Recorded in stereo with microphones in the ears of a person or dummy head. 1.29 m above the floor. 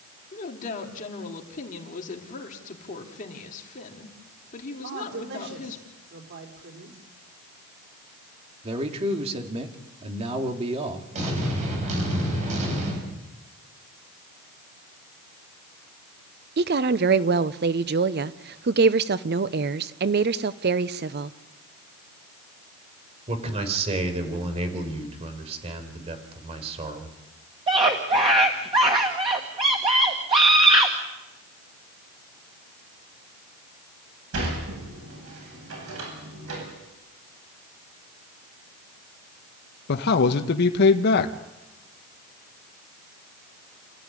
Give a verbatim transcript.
No doubt general opinion was adverse to poor Phineas Finn, but he was ah, not delicious, without his... replied Prudence. Very true, said Mick, and now we'll be off. He got on very well with Lady Julia, who gave herself no airs and made herself very civil. What can I say that will enable you to understand the depth of my sorrow? But how is it to be paid back?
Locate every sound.
0.3 s a woman speaking: 45° left (ahead or behind), 3.5 m
4.8 s a man speaking: 55° right (ahead or behind), 4 m
8.6 s a man speaking: 35° right (ahead or behind), 3 m
11.1 s an explosion: 40° right (ahead or behind), 9.5 m
16.6 s a woman speaking: 50° right (ahead or behind), 0.8 m
23.3 s a man speaking: 35° right (ahead or behind), 5 m
27.7 s a scream: 25° right (ahead or behind), 1.7 m
34.3 s a sliding door: 85° right, 9 m
39.9 s a man speaking: 60° left (ahead or behind), 1.4 m